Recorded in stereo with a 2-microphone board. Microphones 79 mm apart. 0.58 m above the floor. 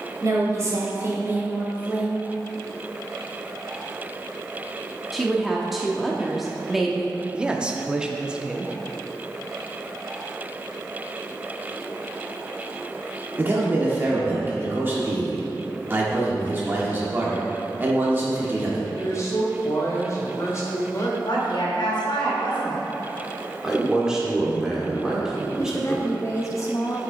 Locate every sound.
0.2 s a woman speaking: 40° right (ahead or behind), 2.5 m; by 2.2 s 15° right (ahead or behind), 1.4 m
5.1 s a woman speaking: centre (ahead or behind), 0.7 m
7.3 s a man speaking: 10° right (ahead or behind), 0.6 m
13.4 s a man speaking: 25° right (ahead or behind), 1.3 m
19.0 s a man speaking: 40° left (ahead or behind), 1.7 m
21.2 s a woman speaking: 70° left (ahead or behind), 2.5 m
23.6 s a man speaking: 5° right (ahead or behind), 1.6 m
25.6 s a woman speaking: 40° left (ahead or behind), 0.7 m